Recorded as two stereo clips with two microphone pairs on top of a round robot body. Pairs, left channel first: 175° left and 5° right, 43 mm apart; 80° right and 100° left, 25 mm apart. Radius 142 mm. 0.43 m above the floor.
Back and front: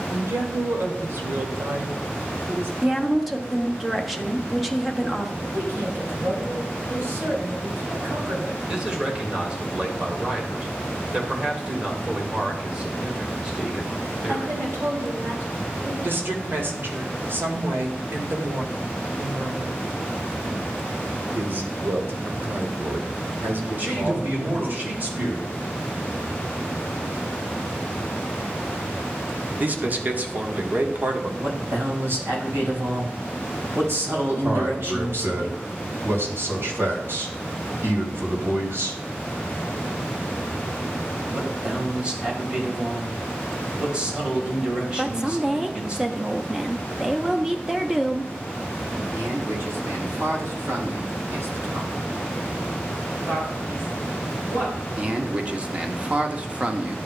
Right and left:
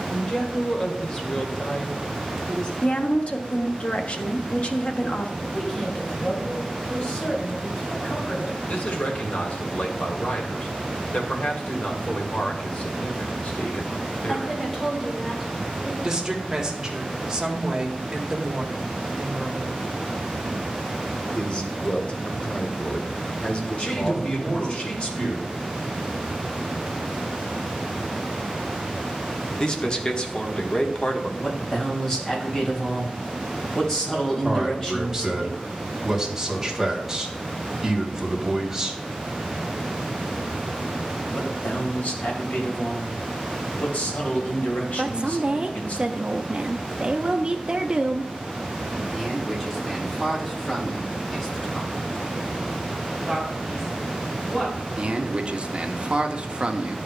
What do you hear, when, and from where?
0.1 s a woman speaking: 30° right, 1.8 m
2.8 s a woman speaking: 100° right, 1.2 m
5.4 s a man speaking: 35° right, 3.5 m
8.7 s a man speaking: 75° right, 2 m
14.3 s a woman speaking: 10° right, 4 m
16.0 s a woman speaking: 25° left, 1.9 m
21.3 s a man speaking: 40° right, 1.7 m
23.8 s a man speaking: 50° right, 3 m
29.6 s a man speaking: 50° right, 1.5 m
31.4 s a man speaking: 20° right, 3 m
34.4 s a man speaking: 15° left, 3 m
41.3 s a man speaking: 70° right, 2.5 m
45.0 s a woman speaking: 75° left, 0.8 m
49.1 s a man speaking: 10° right, 3 m
53.3 s a man speaking: 5° right, 3.5 m
55.0 s a man speaking: 55° left, 1.0 m